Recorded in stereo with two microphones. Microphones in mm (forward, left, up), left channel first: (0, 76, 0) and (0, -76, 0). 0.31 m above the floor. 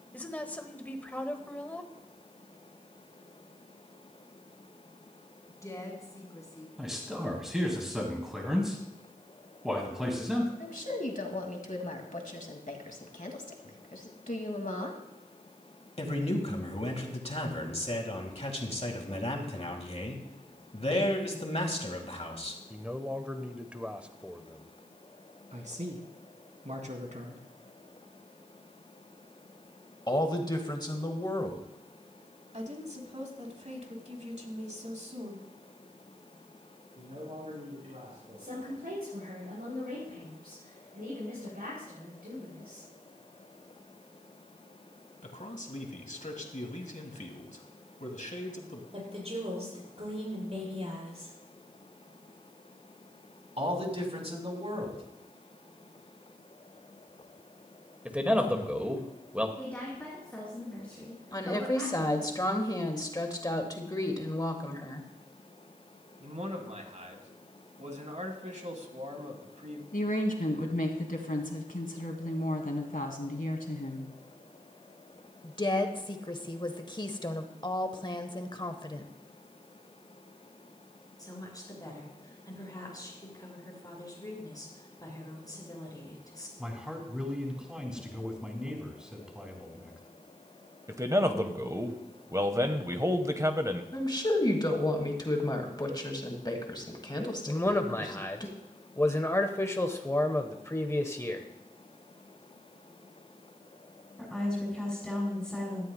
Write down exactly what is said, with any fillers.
Isn't that something to be proud of, Marilla? Dead secrecy. My stars, here's a sudden clearance. Why, the place is empty. I'm sure you don't want me to admire butchers and bakers and candlestick makers, do you, Mamma? Every newcomer who entered the tavern said on catching sight of Madame Thénardier, "There is the master of the house." He no longer needed to ask for them. I see, Marcher returned. All the difference in the world. I didn't suppose that fate would give you to me so soon. He no longer needed to ask for them. Some complaints were heard among the ratepayers, and even Mister Baxter would do this. Across Lethe stretched the Elysian fields, where the shades of the... like the jewels that gleam in baby eyes. All the difference in the world. If they none of them go, well... We dined by themselves in the nursery. On every side, strong hands stretched out to greet and welcome her. In one of my hives was an artificial swarm of the pre... The arrangement would make the difference of considerably more than a thousand a year to him. Dead secrecy was the keystone of all plans in Confident. So much the better, and perhaps she could cover her father's rudeness by her own civility. To... My heart really inclines to go with my neighbors, said Pliable next. If they none of them go, well then, we hold the cabinet. I'm sure you don't want me to admire butchers and bakers and candlesticks. In one of my hives was an artificial swarm of the previous year. Her eyes were cast down in silence.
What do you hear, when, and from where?
0.1 s a woman speaking: 10° left (ahead or behind), 1.2 m
5.5 s a woman speaking: 20° left (ahead or behind), 3 m
6.8 s a man speaking: 5° right (ahead or behind), 1.9 m
10.6 s a woman speaking: 60° left (ahead or behind), 2.0 m
16.0 s a man speaking: 40° left (ahead or behind), 2.0 m
22.7 s a man speaking: 10° right (ahead or behind), 0.9 m
25.5 s a man speaking: 50° right (ahead or behind), 2.5 m
30.1 s a man speaking: 30° left (ahead or behind), 1.4 m
32.5 s a woman speaking: 50° right (ahead or behind), 2.5 m
37.0 s a man speaking: 50° right (ahead or behind), 3.5 m
38.4 s a woman speaking: 80° right, 7 m
45.2 s a man speaking: 55° left (ahead or behind), 2.0 m
48.9 s a woman speaking: 40° right (ahead or behind), 6 m
53.6 s a man speaking: 40° right (ahead or behind), 3 m
58.0 s a man speaking: 10° right (ahead or behind), 1.4 m
59.6 s a woman speaking: 10° left (ahead or behind), 3.5 m
61.3 s a woman speaking: 25° left (ahead or behind), 1.5 m
66.2 s a man speaking: 50° right (ahead or behind), 2 m
69.9 s a woman speaking: 65° left (ahead or behind), 2 m
75.4 s a woman speaking: 30° left (ahead or behind), 1.0 m
81.2 s a woman speaking: 25° left (ahead or behind), 5 m
86.6 s a man speaking: 5° right (ahead or behind), 3 m
90.9 s a man speaking: 20° right (ahead or behind), 1.1 m
93.9 s a woman speaking: 25° left (ahead or behind), 1.7 m
97.5 s a man speaking: 20° left (ahead or behind), 1.0 m
104.2 s a woman speaking: centre (ahead or behind), 5.5 m